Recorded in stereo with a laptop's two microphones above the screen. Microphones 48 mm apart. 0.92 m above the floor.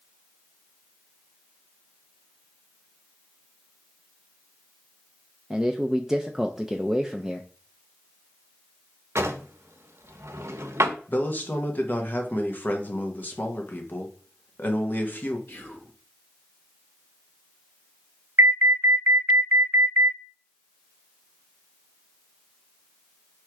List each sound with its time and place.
5.5 s a man speaking: 10° right (ahead or behind), 0.5 m
9.2 s a drawer: 70° right (ahead or behind), 0.7 m
11.1 s a man speaking: 40° left (ahead or behind), 1.2 m
15.5 s whispering: 55° left (ahead or behind), 1.7 m
18.4 s an alarm: 70° right (ahead or behind), 0.5 m